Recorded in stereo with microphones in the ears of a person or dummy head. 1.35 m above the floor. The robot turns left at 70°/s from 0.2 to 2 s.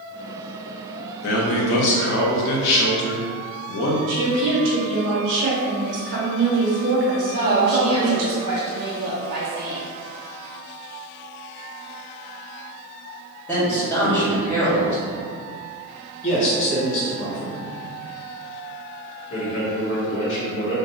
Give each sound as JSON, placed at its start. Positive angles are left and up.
{"t": 1.2, "sound": "a man speaking", "azimuth_deg": 130, "distance_m": 0.6}
{"t": 4.1, "sound": "a woman speaking", "side_deg": -60, "distance_m": 1.0}
{"t": 7.3, "sound": "a woman speaking", "side_deg": -40, "distance_m": 0.6}
{"t": 13.5, "sound": "a man speaking", "side_deg": 10, "distance_m": 1.1}
{"t": 16.2, "sound": "a man speaking", "side_deg": 45, "distance_m": 1.2}
{"t": 19.3, "sound": "a man speaking", "side_deg": 85, "distance_m": 1.3}